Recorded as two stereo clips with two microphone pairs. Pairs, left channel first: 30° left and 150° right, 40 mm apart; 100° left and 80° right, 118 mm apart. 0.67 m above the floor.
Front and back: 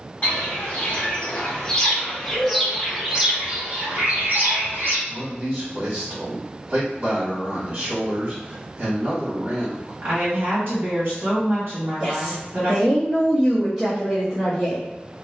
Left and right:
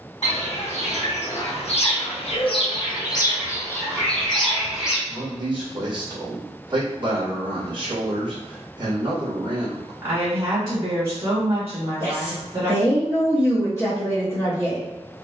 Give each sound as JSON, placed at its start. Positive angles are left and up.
{"t": 0.2, "sound": "footsteps", "azimuth_deg": 80, "distance_m": 2.0}
{"t": 5.1, "sound": "a man speaking", "azimuth_deg": -125, "distance_m": 1.9}
{"t": 10.0, "sound": "a woman speaking", "azimuth_deg": -135, "distance_m": 1.8}
{"t": 12.0, "sound": "a woman speaking", "azimuth_deg": 145, "distance_m": 1.3}